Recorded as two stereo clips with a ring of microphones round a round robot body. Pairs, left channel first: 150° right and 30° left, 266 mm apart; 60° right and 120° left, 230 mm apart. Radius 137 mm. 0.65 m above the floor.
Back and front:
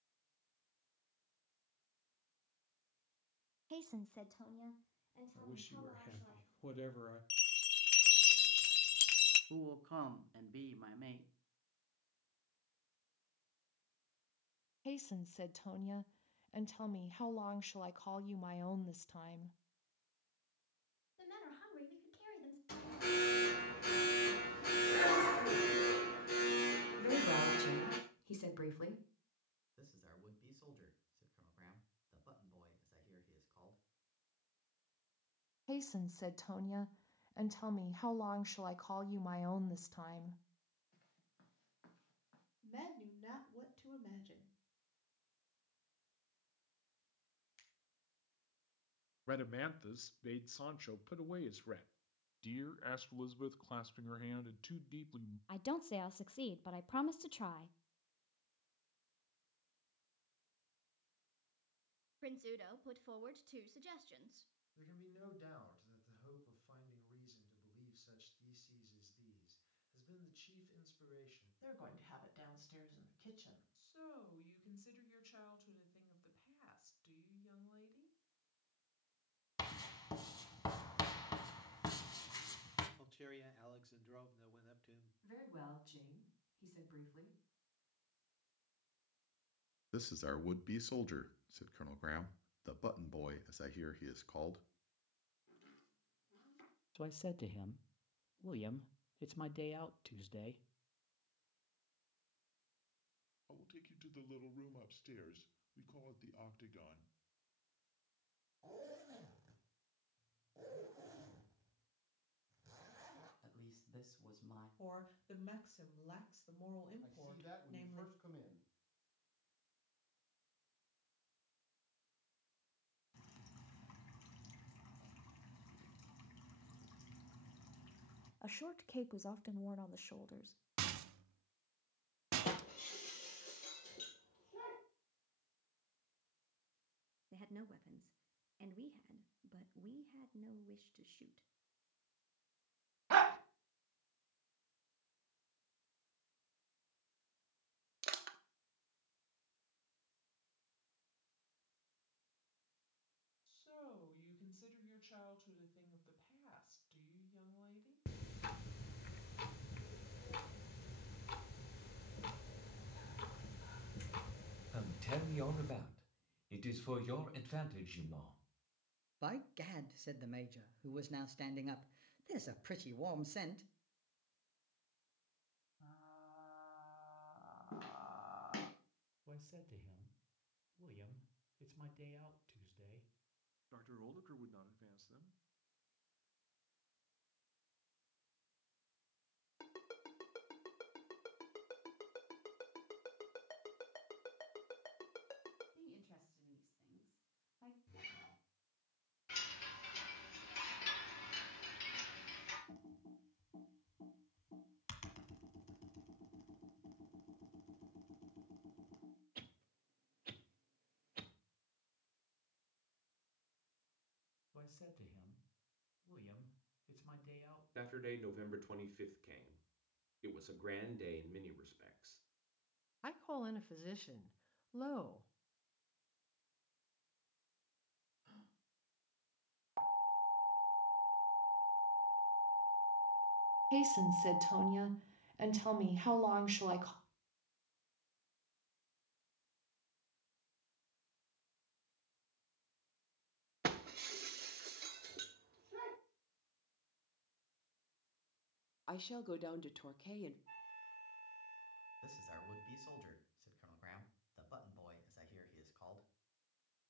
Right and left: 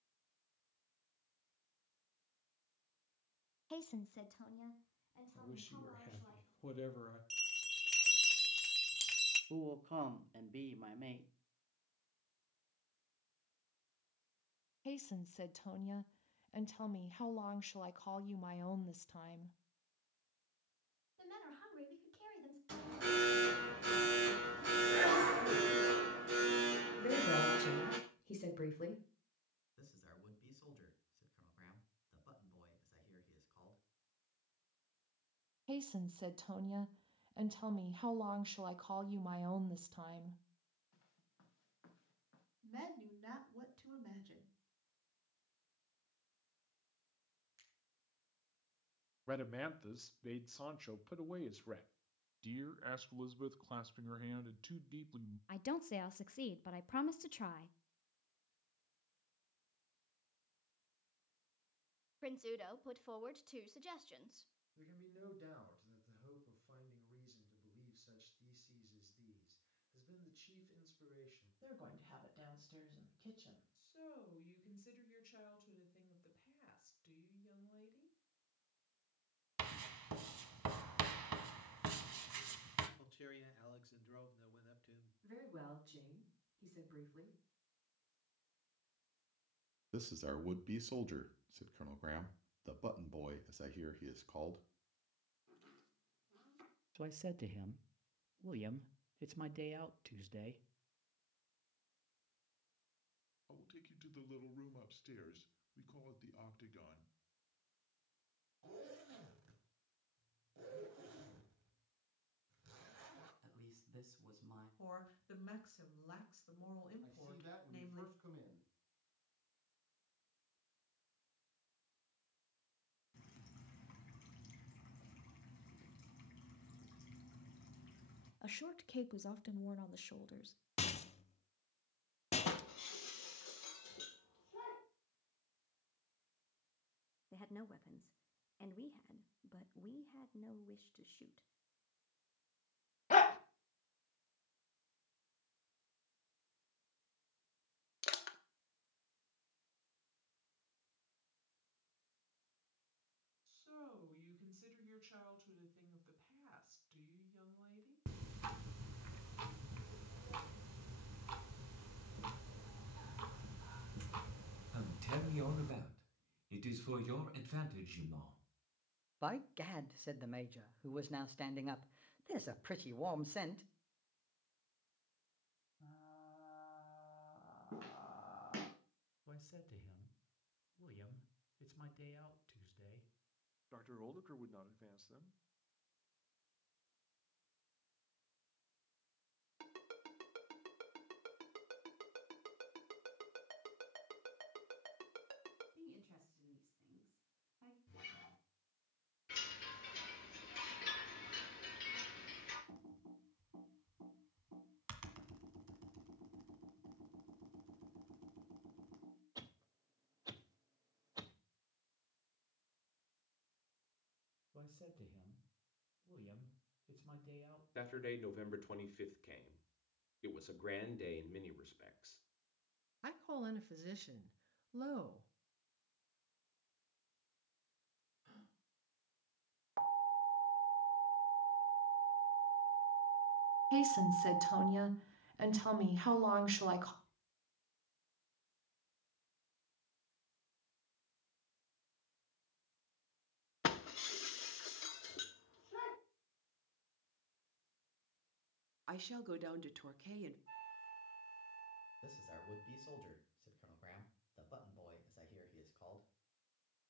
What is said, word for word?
Hasten, said Tonya, and I tell me wish you how were long shall I. happy. Whatever I. Who will come and be my mate? Hasten, said Tonya, and tell me how long shall I call you my own this time? The men are hungry. We could carry them. Very well, General, he said briefly. This is our would-be soldier, said Colonel Graham. The button boy, as I hear he is called. Hasten, said Tonya, and tell me how long shall I call you my own this time? Men knew not what to imagine. Rhadamanthus bade Sancho put away his wreck. Dear, asked Elizabeth, clasping her hand, and too deeply. I don't say I'll succeed, but I promise to try. Prince Udo put forward two suggestions. There can be no doubt that the hope of finding reason to believe such theses as these has been the chief inspiration. They're going to have it downstairs in the kitchen. So, you consider your childhood a thing of the past, do you, young lady? Pulcheria Alexandrovna went up to him. Very well, Jane, he said briefly. This is our would-be soldier, said Colonel Graham. The button boy, as I hear he is called. So I said to him, William, it's my day out Tuesday. I will take you to the little room upstairs. We call it the Octagon. At least this was my... Or the maxim lacks the moral import. I see that when namely... you first come in. A short cape was often worn on the shoulders. They had no weapons, and we had, but we had no wish to shoot. So, you consider your childhood a thing of the past, do you, young lady? Come, tell me all about. It is for your advantage, you know. By gad, said the Major, who was now standing up, there's a pretty warm scent. So I said to him, William, it's my day out Tuesday. Doctor Oldacre would not advance them. Being interested in these things, I... So I said to him, William, it's my day out. Saturday, November twenty-fifth came. It was a grand day in many respects. I call in a physician. Lo. Hasten, said Tonya, and tell me how long shall I call. I shall go down to Torquay and... This is our would-be soldier, said Colonel Graham. The button boy, as I hear he is called.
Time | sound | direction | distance
3.7 | a woman speaking | 30° left | 0.6 m
5.3 | a man speaking | 100° right | 1.2 m
7.3 | a bell | 150° right | 0.7 m
9.5 | a man speaking | 65° left | 1.3 m
14.8 | a woman speaking | 100° right | 0.6 m
21.2 | a woman speaking | 160° left | 4 m
22.7 | an alarm | 155° left | 4 m
27.0 | a woman speaking | 125° right | 3 m
29.8 | a man speaking | 50° right | 3.5 m
35.7 | a woman speaking | 150° left | 0.8 m
40.9 | footsteps | 90° right | 4 m
42.6 | a woman speaking | 145° left | 2.5 m
47.6 | a finger snap | 160° right | 4 m
49.3 | a man speaking | 150° right | 0.7 m
52.4 | a man speaking | 160° left | 0.5 m
55.5 | a woman speaking | 90° right | 0.6 m
62.2 | a woman speaking | 35° left | 0.9 m
64.8 | a man speaking | 175° left | 3 m
71.6 | a woman speaking | 165° right | 4.5 m
73.8 | a woman speaking | 120° right | 3 m
79.6 | writing | 135° left | 1.1 m
83.0 | a man speaking | 60° right | 1.9 m
85.2 | a woman speaking | 170° left | 5 m
89.9 | a man speaking | 175° left | 0.7 m
95.5 | chopping | 160° left | 5.5 m
97.0 | a man speaking | 150° left | 0.6 m
103.5 | a man speaking | 95° right | 1.2 m
108.6 | a zipper | 110° left | 1.7 m
113.4 | a man speaking | 135° left | 4 m
114.8 | a woman speaking | 85° right | 4 m
117.0 | a man speaking | 130° left | 4.5 m
123.1 | dripping | 115° right | 1.6 m
128.4 | a woman speaking | 70° right | 0.8 m
130.8 | a rattle | 5° left | 0.6 m
132.4 | breaking glass | 85° right | 3 m
137.3 | a woman speaking | 15° left | 0.8 m
143.1 | a dog barking | straight ahead | 1.0 m
148.0 | crushing | 20° right | 1.1 m
153.5 | a woman speaking | 140° left | 4 m
158.1 | ticking | 155° left | 1.2 m
164.7 | a man speaking | 125° left | 3 m
169.2 | a man speaking | 40° left | 1.0 m
175.8 | frying | 135° right | 1.7 m
177.7 | footsteps | 165° left | 3 m
179.3 | a man speaking | 35° right | 2 m
183.7 | a man speaking | 35° left | 1.1 m
189.6 | a ringtone | 130° left | 1.6 m
195.8 | a woman speaking | 135° left | 3.5 m
197.9 | a guitar | 100° right | 2.5 m
199.3 | a chime | 120° right | 7 m
202.7 | typing on a keyboard | 145° left | 1.6 m
209.3 | a whoosh | 55° left | 0.9 m
214.5 | a man speaking | 170° right | 3 m
217.8 | a man speaking | 25° right | 1.7 m
223.0 | a woman speaking | 125° left | 0.8 m
228.2 | a gasp | 85° left | 3.5 m
229.8 | an alarm | 90° left | 2.5 m
233.7 | a woman speaking | 95° left | 1.5 m
237.0 | whispering | 130° right | 6.5 m
243.6 | breaking glass | 25° right | 0.8 m
248.9 | a woman speaking | 140° left | 0.9 m
250.5 | a flute | 95° left | 2.5 m
252.0 | a man speaking | 130° right | 2.5 m